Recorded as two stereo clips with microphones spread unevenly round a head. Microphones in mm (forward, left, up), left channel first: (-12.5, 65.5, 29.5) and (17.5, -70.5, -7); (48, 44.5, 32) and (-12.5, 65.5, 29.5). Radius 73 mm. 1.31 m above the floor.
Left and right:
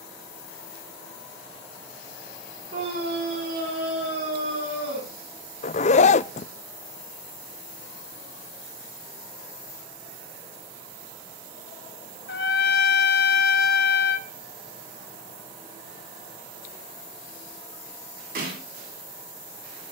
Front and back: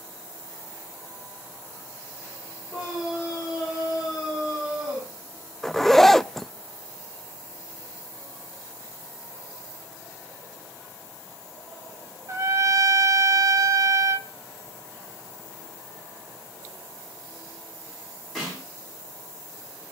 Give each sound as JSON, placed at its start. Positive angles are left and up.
{"t": 2.7, "sound": "a scream", "azimuth_deg": -100, "distance_m": 9.5}
{"t": 5.6, "sound": "a zipper", "azimuth_deg": 65, "distance_m": 0.5}
{"t": 12.3, "sound": "a trumpet", "azimuth_deg": 125, "distance_m": 1.6}
{"t": 18.4, "sound": "a snare drum", "azimuth_deg": -105, "distance_m": 9.5}